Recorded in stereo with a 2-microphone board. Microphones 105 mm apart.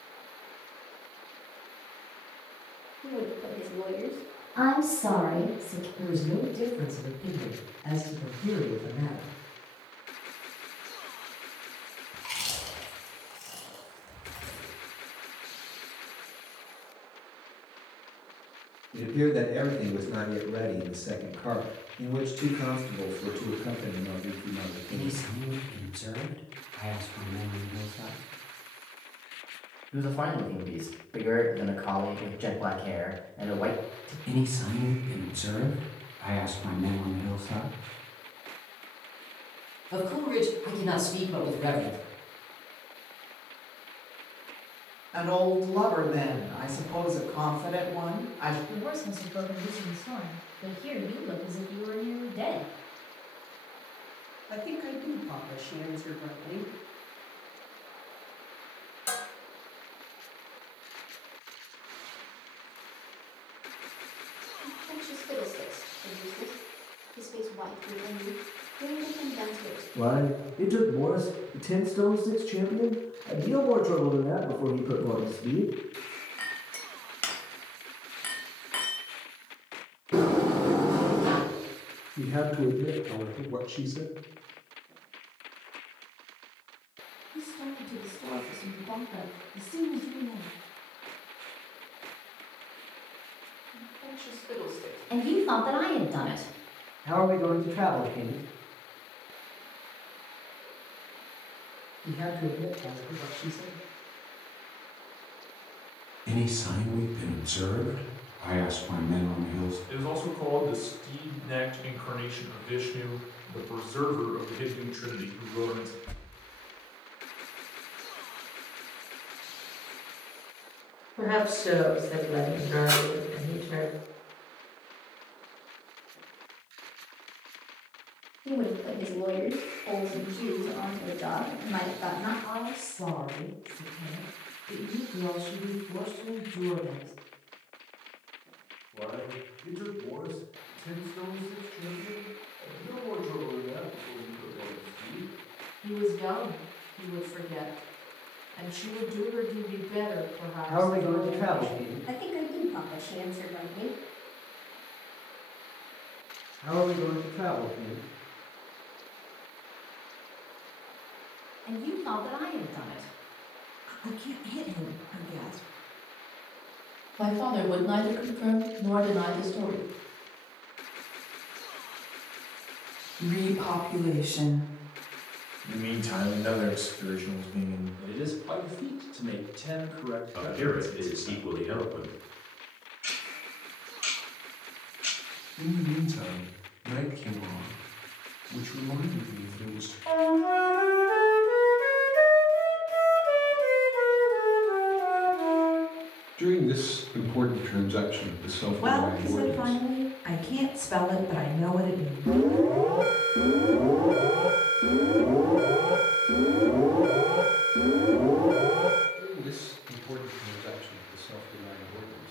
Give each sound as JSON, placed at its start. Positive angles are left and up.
{"t": 3.0, "sound": "a woman speaking", "side_deg": -15, "distance_m": 1.8}
{"t": 4.5, "sound": "a woman speaking", "side_deg": -40, "distance_m": 1.3}
{"t": 6.0, "sound": "a man speaking", "side_deg": 25, "distance_m": 1.2}
{"t": 12.1, "sound": "chewing", "side_deg": 0, "distance_m": 0.9}
{"t": 18.9, "sound": "a man speaking", "side_deg": -45, "distance_m": 1.8}
{"t": 24.9, "sound": "a man speaking", "side_deg": 5, "distance_m": 1.1}
{"t": 29.9, "sound": "a man speaking", "side_deg": 15, "distance_m": 1.0}
{"t": 34.3, "sound": "a man speaking", "side_deg": -25, "distance_m": 1.0}
{"t": 39.9, "sound": "a man speaking", "side_deg": 35, "distance_m": 1.4}
{"t": 45.1, "sound": "a woman speaking", "side_deg": -25, "distance_m": 1.3}
{"t": 48.7, "sound": "a woman speaking", "side_deg": -10, "distance_m": 0.9}
{"t": 54.5, "sound": "a woman speaking", "side_deg": -45, "distance_m": 1.6}
{"t": 59.1, "sound": "dishes clattering", "side_deg": 20, "distance_m": 0.7}
{"t": 64.6, "sound": "a woman speaking", "side_deg": -35, "distance_m": 1.7}
{"t": 70.0, "sound": "a man speaking", "side_deg": 25, "distance_m": 1.6}
{"t": 76.4, "sound": "a clink", "side_deg": 20, "distance_m": 0.6}
{"t": 80.1, "sound": "a sliding door", "side_deg": -40, "distance_m": 1.6}
{"t": 82.2, "sound": "a man speaking", "side_deg": -35, "distance_m": 1.5}
{"t": 87.3, "sound": "a woman speaking", "side_deg": 40, "distance_m": 1.5}
{"t": 93.7, "sound": "a woman speaking", "side_deg": 15, "distance_m": 1.1}
{"t": 95.1, "sound": "a woman speaking", "side_deg": 10, "distance_m": 1.1}
{"t": 97.0, "sound": "a man speaking", "side_deg": -30, "distance_m": 1.6}
{"t": 102.0, "sound": "a man speaking", "side_deg": 5, "distance_m": 1.5}
{"t": 106.3, "sound": "a man speaking", "side_deg": -35, "distance_m": 1.6}
{"t": 109.9, "sound": "a man speaking", "side_deg": -5, "distance_m": 1.8}
{"t": 116.1, "sound": "a whoosh", "side_deg": 20, "distance_m": 0.6}
{"t": 121.2, "sound": "a woman speaking", "side_deg": -15, "distance_m": 1.5}
{"t": 122.9, "sound": "tape being pulled", "side_deg": -30, "distance_m": 0.5}
{"t": 128.4, "sound": "a woman speaking", "side_deg": 30, "distance_m": 1.3}
{"t": 132.4, "sound": "a woman speaking", "side_deg": 40, "distance_m": 1.4}
{"t": 138.9, "sound": "a man speaking", "side_deg": 20, "distance_m": 1.2}
{"t": 145.8, "sound": "a woman speaking", "side_deg": 0, "distance_m": 1.8}
{"t": 150.7, "sound": "a man speaking", "side_deg": 0, "distance_m": 1.4}
{"t": 152.1, "sound": "a woman speaking", "side_deg": 25, "distance_m": 1.0}
{"t": 156.6, "sound": "a man speaking", "side_deg": -45, "distance_m": 1.8}
{"t": 161.7, "sound": "a woman speaking", "side_deg": -20, "distance_m": 1.5}
{"t": 163.9, "sound": "a woman speaking", "side_deg": -50, "distance_m": 1.9}
{"t": 167.2, "sound": "a woman speaking", "side_deg": -10, "distance_m": 1.5}
{"t": 173.2, "sound": "a woman speaking", "side_deg": 20, "distance_m": 1.2}
{"t": 175.6, "sound": "a man speaking", "side_deg": 5, "distance_m": 1.2}
{"t": 178.0, "sound": "a man speaking", "side_deg": -55, "distance_m": 1.5}
{"t": 180.3, "sound": "a man speaking", "side_deg": -20, "distance_m": 1.6}
{"t": 183.0, "sound": "ticking", "side_deg": -25, "distance_m": 1.3}
{"t": 185.6, "sound": "a man speaking", "side_deg": -30, "distance_m": 1.4}
{"t": 190.1, "sound": "a flute", "side_deg": 35, "distance_m": 1.1}
{"t": 196.4, "sound": "a man speaking", "side_deg": 15, "distance_m": 1.0}
{"t": 198.8, "sound": "a woman speaking", "side_deg": 10, "distance_m": 2.0}
{"t": 202.3, "sound": "an alarm", "side_deg": -45, "distance_m": 0.9}
{"t": 209.2, "sound": "a man speaking", "side_deg": -15, "distance_m": 0.9}